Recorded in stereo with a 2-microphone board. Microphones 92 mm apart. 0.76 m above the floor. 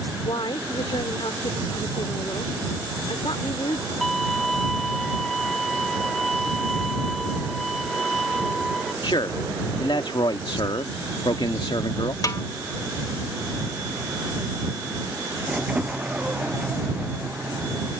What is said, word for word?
Wife returning after paternity viral. I can't believe Sure, and that's right, sir, broke in the servant girl.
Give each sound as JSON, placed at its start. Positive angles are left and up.
{"t": 0.2, "sound": "a woman speaking", "side_deg": 70}
{"t": 4.0, "sound": "a violin", "side_deg": 0}
{"t": 9.0, "sound": "a man speaking", "side_deg": 60}
{"t": 12.2, "sound": "a snare drum", "side_deg": 40}
{"t": 15.5, "sound": "a squeak", "side_deg": -10}